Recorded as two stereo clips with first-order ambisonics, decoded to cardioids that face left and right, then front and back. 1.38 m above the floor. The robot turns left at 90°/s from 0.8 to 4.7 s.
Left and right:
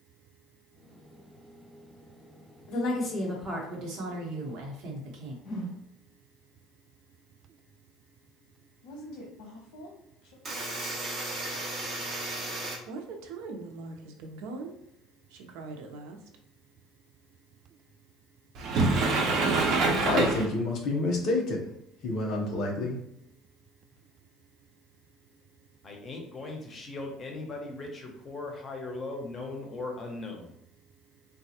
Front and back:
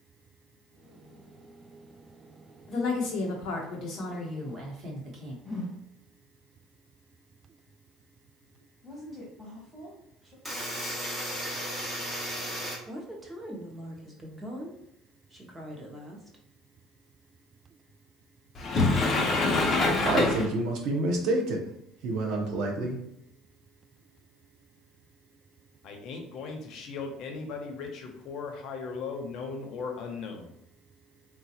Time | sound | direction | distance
2.7 | a woman speaking | 55° left | 1.0 m
5.5 | a whoosh | 110° left | 1.6 m
8.8 | a woman speaking | 90° left | 0.8 m
10.4 | a buzzer | 115° right | 0.8 m
12.9 | a woman speaking | 100° right | 0.6 m
18.6 | a sliding door | 60° right | 0.6 m
20.0 | a man speaking | 140° left | 0.7 m
25.8 | a man speaking | 30° left | 0.6 m